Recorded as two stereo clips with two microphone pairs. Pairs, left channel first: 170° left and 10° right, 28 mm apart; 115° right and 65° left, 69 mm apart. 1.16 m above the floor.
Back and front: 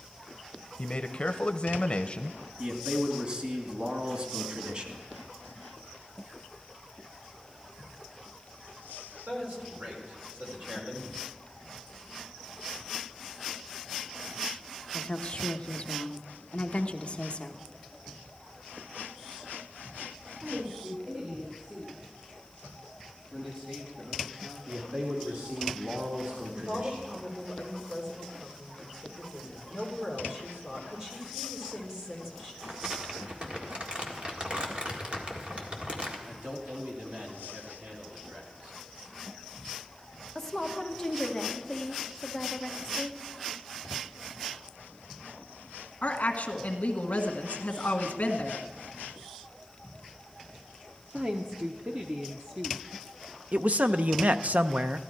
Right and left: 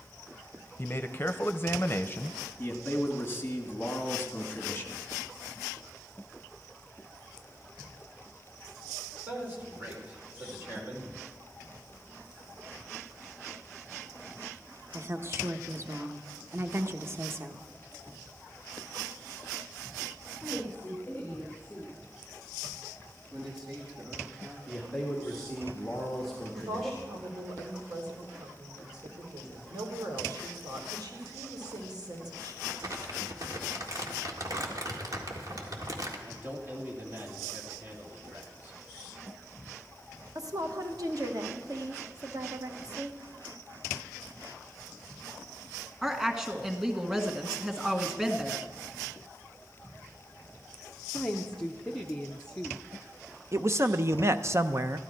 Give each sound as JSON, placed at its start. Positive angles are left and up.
{"t": 0.8, "sound": "a man speaking", "azimuth_deg": -155, "distance_m": 0.6}
{"t": 2.6, "sound": "a man speaking", "azimuth_deg": -55, "distance_m": 2.5}
{"t": 9.3, "sound": "a man speaking", "azimuth_deg": 0, "distance_m": 4.0}
{"t": 14.9, "sound": "a woman speaking", "azimuth_deg": 120, "distance_m": 0.9}
{"t": 20.4, "sound": "a woman speaking", "azimuth_deg": -50, "distance_m": 3.0}
{"t": 23.3, "sound": "a man speaking", "azimuth_deg": 45, "distance_m": 6.5}
{"t": 24.7, "sound": "a man speaking", "azimuth_deg": -30, "distance_m": 2.0}
{"t": 26.6, "sound": "a woman speaking", "azimuth_deg": 60, "distance_m": 3.5}
{"t": 32.6, "sound": "crumpling", "azimuth_deg": 35, "distance_m": 1.8}
{"t": 36.3, "sound": "a man speaking", "azimuth_deg": 5, "distance_m": 3.0}
{"t": 40.4, "sound": "a woman speaking", "azimuth_deg": 90, "distance_m": 1.3}
{"t": 46.0, "sound": "a woman speaking", "azimuth_deg": 145, "distance_m": 1.6}
{"t": 51.1, "sound": "a woman speaking", "azimuth_deg": -35, "distance_m": 0.8}
{"t": 53.5, "sound": "a man speaking", "azimuth_deg": 15, "distance_m": 0.6}